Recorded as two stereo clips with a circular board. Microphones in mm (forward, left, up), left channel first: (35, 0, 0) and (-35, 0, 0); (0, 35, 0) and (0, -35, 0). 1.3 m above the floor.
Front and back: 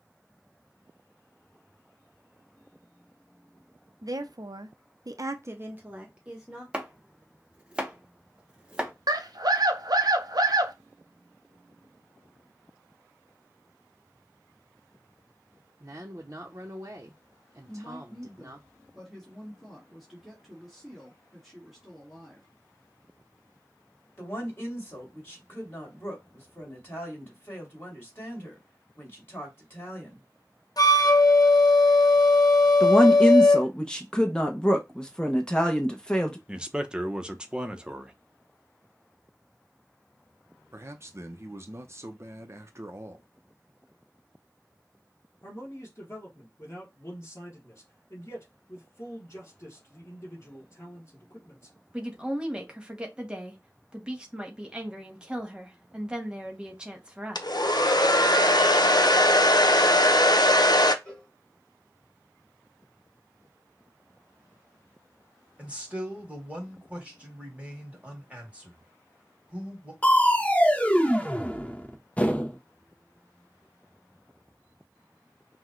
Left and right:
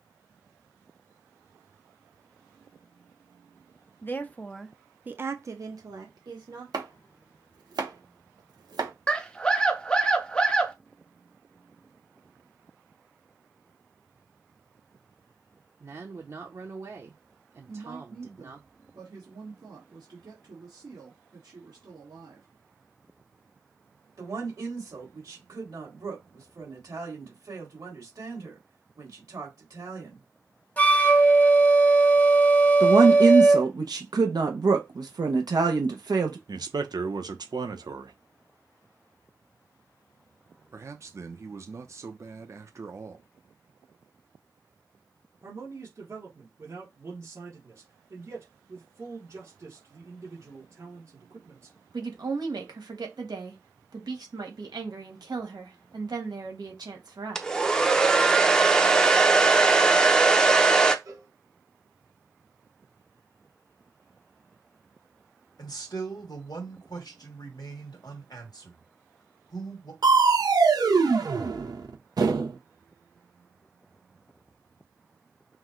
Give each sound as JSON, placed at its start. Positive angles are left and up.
{"t": 4.0, "sound": "a woman speaking", "azimuth_deg": 150, "distance_m": 0.7}
{"t": 6.7, "sound": "chopping", "azimuth_deg": -105, "distance_m": 0.9}
{"t": 9.1, "sound": "a scream", "azimuth_deg": 165, "distance_m": 0.8}
{"t": 15.8, "sound": "a woman speaking", "azimuth_deg": -135, "distance_m": 0.7}
{"t": 17.7, "sound": "a woman speaking", "azimuth_deg": -90, "distance_m": 2.0}
{"t": 24.2, "sound": "a woman speaking", "azimuth_deg": -60, "distance_m": 2.5}
{"t": 30.8, "sound": "a flute", "azimuth_deg": 20, "distance_m": 0.8}
{"t": 32.8, "sound": "a woman speaking", "azimuth_deg": -80, "distance_m": 0.7}
{"t": 36.5, "sound": "a man speaking", "azimuth_deg": -105, "distance_m": 0.7}
{"t": 40.7, "sound": "a man speaking", "azimuth_deg": -135, "distance_m": 0.6}
{"t": 45.4, "sound": "a man speaking", "azimuth_deg": -50, "distance_m": 3.0}
{"t": 51.9, "sound": "a woman speaking", "azimuth_deg": -105, "distance_m": 1.3}
{"t": 57.4, "sound": "a hair dryer", "azimuth_deg": 10, "distance_m": 0.6}
{"t": 61.0, "sound": "a cowbell", "azimuth_deg": -75, "distance_m": 1.5}
{"t": 65.6, "sound": "a man speaking", "azimuth_deg": 110, "distance_m": 1.7}
{"t": 70.0, "sound": "crushing", "azimuth_deg": -70, "distance_m": 0.6}